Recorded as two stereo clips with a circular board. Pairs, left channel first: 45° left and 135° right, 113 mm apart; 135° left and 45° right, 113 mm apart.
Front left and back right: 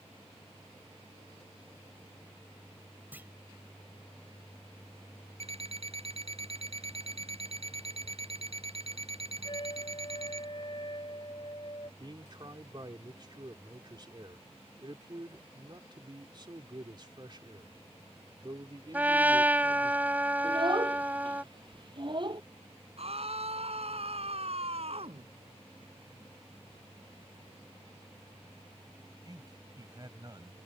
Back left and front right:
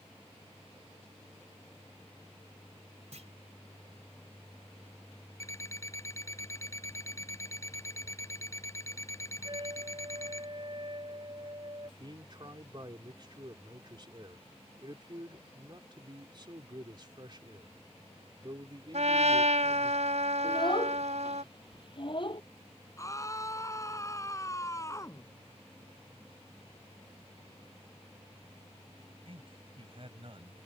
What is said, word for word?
Being tried by a mixture of nitrous air, it appeared not to be so good as fresh air, though the injury Hello? Hello? Ah! Ink he had none,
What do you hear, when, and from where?
3.1 s a clunk: 60° right
5.4 s an alarm clock: 160° right
9.4 s a trumpet: straight ahead
12.0 s a man speaking: 90° right
18.9 s a trumpet: 60° right
20.4 s a child speaking: straight behind
23.0 s a scream: 160° right
29.2 s a man speaking: 80° right